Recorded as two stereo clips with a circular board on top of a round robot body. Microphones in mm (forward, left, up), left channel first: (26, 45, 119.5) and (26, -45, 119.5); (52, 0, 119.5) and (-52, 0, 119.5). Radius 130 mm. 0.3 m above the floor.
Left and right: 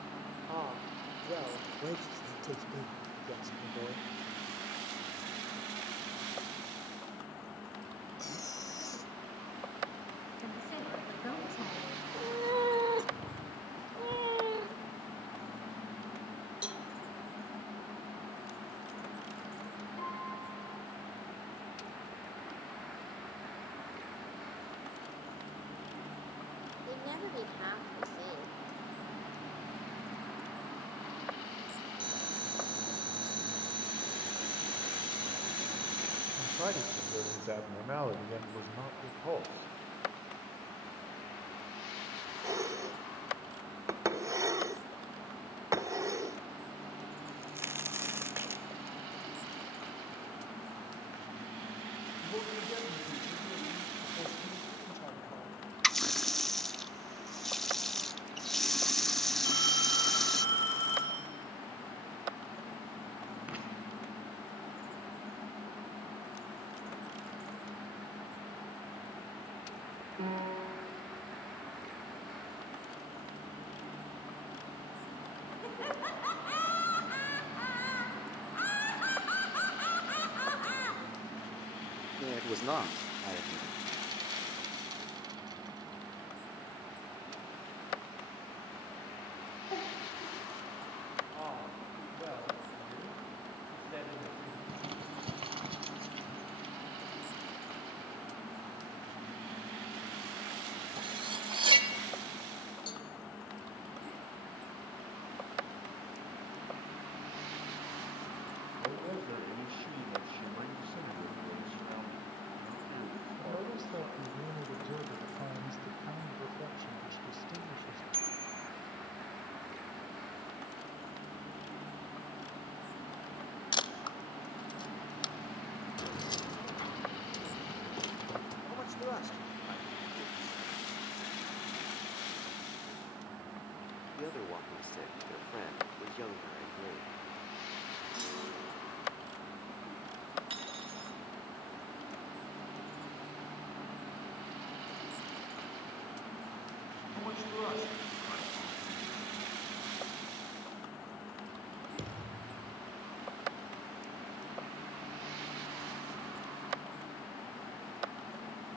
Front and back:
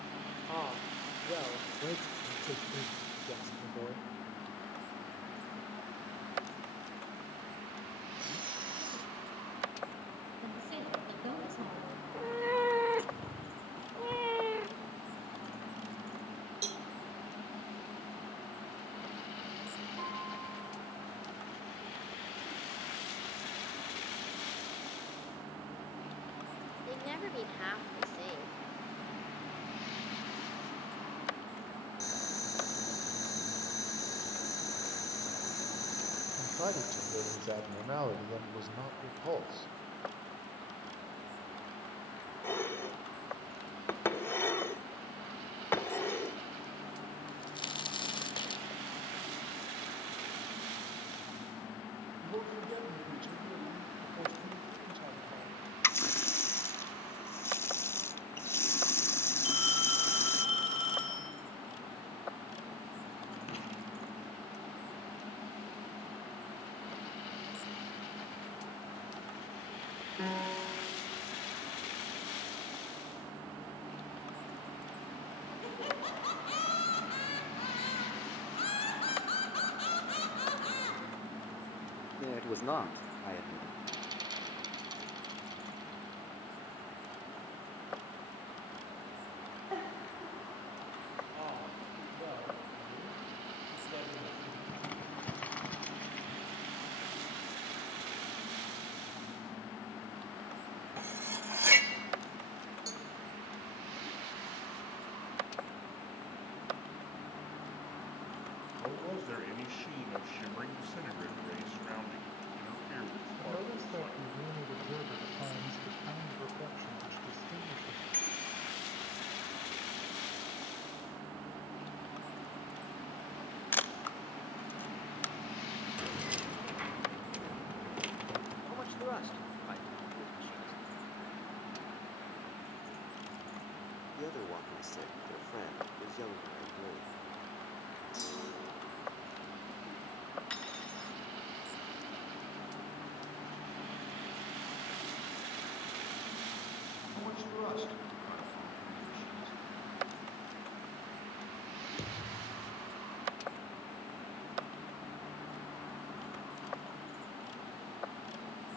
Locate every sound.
0.5 s a woman speaking: 85° right, 1.7 m
1.8 s a man speaking: 60° right, 1.5 m
8.2 s a zipper: 140° left, 0.8 m
10.4 s a woman speaking: 150° left, 5 m
12.0 s a cat meowing: 110° right, 0.8 m
16.6 s a cowbell: 170° right, 0.6 m
20.0 s a piano: 90° left, 8 m
26.9 s a woman speaking: 85° right, 1.7 m
32.0 s boiling: 60° right, 4.5 m
36.4 s a man speaking: 150° right, 2 m
42.4 s dishes clattering: 55° right, 0.8 m
47.3 s a crack: 30° right, 1.4 m
52.2 s a man speaking: 150° left, 3.5 m
55.8 s a running tap: 10° left, 0.6 m
59.5 s a phone ringing: 30° left, 7.5 m
63.5 s writing: 15° right, 6 m
70.2 s a piano: 95° right, 5 m
75.6 s laughter: 20° left, 5.5 m
82.2 s a man speaking: 25° right, 1.0 m
83.9 s a rattle: 130° right, 2.5 m
89.7 s a giggle: 100° left, 6 m
91.3 s a woman speaking: 165° right, 3 m
94.7 s crumpling: 75° right, 1.3 m
101.0 s cutlery clinking: 115° right, 1.6 m
102.9 s a cowbell: 125° left, 1.7 m
108.8 s a man speaking: 95° right, 3 m
113.4 s a man speaking: 120° right, 2.5 m
118.1 s a bicycle bell: 75° right, 2.5 m
123.7 s a camera shutter: 70° left, 1.1 m
126.0 s keys jangling: 105° left, 1.3 m
128.7 s a man speaking: 70° left, 1.9 m
134.2 s a man speaking: 25° left, 1.2 m
138.1 s a clunk: 60° right, 7.5 m
140.5 s cutlery clinking: 80° right, 3.5 m
147.1 s a man speaking: 30° left, 4.5 m
152.0 s a thud: 60° right, 4 m